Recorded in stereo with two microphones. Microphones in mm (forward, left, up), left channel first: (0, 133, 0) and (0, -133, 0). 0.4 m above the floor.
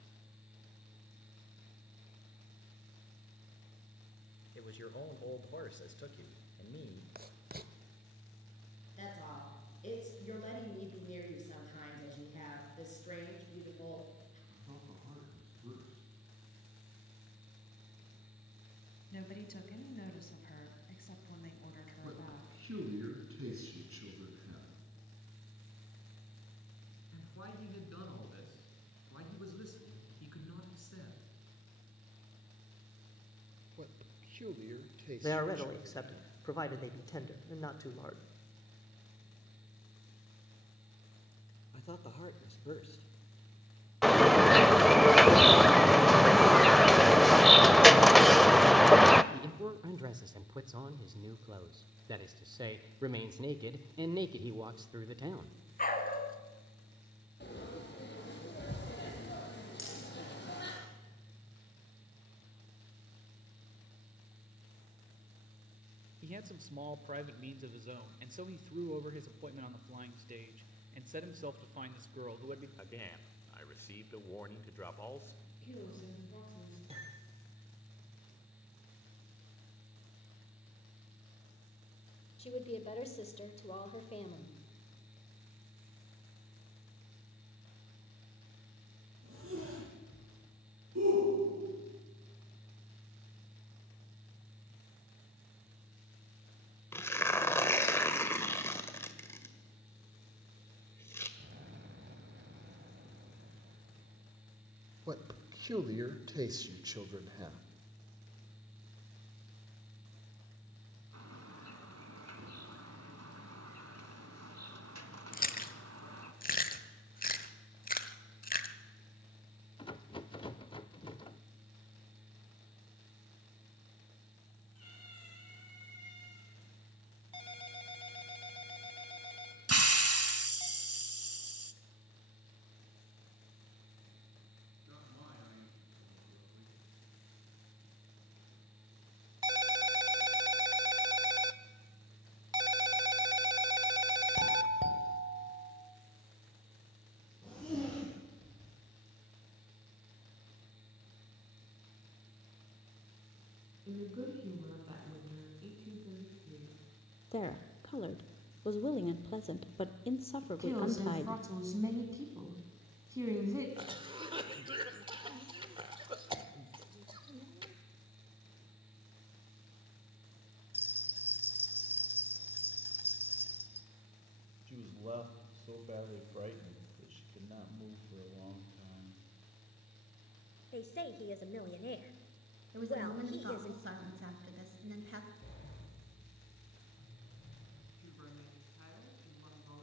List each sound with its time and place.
4.5 s a man speaking: 45° left (ahead or behind), 1.5 m
7.2 s writing: 35° right (ahead or behind), 0.9 m
9.0 s a woman speaking: 25° left (ahead or behind), 6 m
14.5 s a man speaking: 20° right (ahead or behind), 3.5 m
19.1 s a woman speaking: 35° left (ahead or behind), 3 m
22.0 s a man speaking: 55° right (ahead or behind), 4 m
27.1 s a man speaking: 65° left (ahead or behind), 4.5 m
33.8 s a man speaking: 30° right (ahead or behind), 1.0 m
35.2 s a man speaking: 15° left (ahead or behind), 1.3 m
41.7 s a man speaking: 25° left (ahead or behind), 1.1 m
44.0 s a bird: centre (ahead or behind), 0.6 m
49.3 s a man speaking: 15° right (ahead or behind), 0.9 m
55.8 s a dog barking: 30° left (ahead or behind), 1.5 m
57.4 s frying: 40° left (ahead or behind), 3.5 m
59.8 s a dropped coin: 50° left (ahead or behind), 8 m
66.2 s a man speaking: 30° right (ahead or behind), 0.9 m
72.8 s a man speaking: 10° left (ahead or behind), 1.2 m
75.4 s a woman speaking: 30° left (ahead or behind), 6.5 m
76.9 s cutlery clinking: 20° right (ahead or behind), 7 m
82.4 s a woman speaking: 25° left (ahead or behind), 1.9 m
89.2 s a zipper: 55° right (ahead or behind), 8.5 m
91.0 s a shout: 85° right, 6.5 m
96.9 s tearing paper: 10° left (ahead or behind), 1.5 m
101.4 s an explosion: 40° right (ahead or behind), 3 m
105.1 s a man speaking: 15° right (ahead or behind), 1.2 m
111.1 s a bird: 70° right (ahead or behind), 1.8 m
115.3 s chewing: 35° left (ahead or behind), 1.1 m
119.8 s a rattle: 20° left (ahead or behind), 0.6 m
124.8 s a cat meowing: 65° left (ahead or behind), 7.5 m
127.3 s a ringtone: 20° left (ahead or behind), 2.0 m
129.7 s a hiss: 65° right (ahead or behind), 0.7 m
134.9 s a man speaking: 70° right (ahead or behind), 7 m
139.4 s a ringtone: 15° right (ahead or behind), 0.6 m
144.4 s a doorbell: 45° right (ahead or behind), 2 m
147.4 s a zipper: 5° left (ahead or behind), 7 m
153.9 s a woman speaking: 20° right (ahead or behind), 4.5 m
157.3 s a woman speaking: 20° left (ahead or behind), 0.8 m
160.4 s a woman speaking: 10° right (ahead or behind), 3.5 m
163.8 s a cough: 20° right (ahead or behind), 1.2 m
170.7 s a bell: 10° right (ahead or behind), 0.7 m
174.7 s a man speaking: 25° right (ahead or behind), 1.8 m
180.7 s a woman speaking: 40° left (ahead or behind), 1.4 m
182.7 s a woman speaking: 50° right (ahead or behind), 2 m
185.4 s a sliding door: 40° left (ahead or behind), 4 m
188.0 s a woman speaking: 65° left (ahead or behind), 4.5 m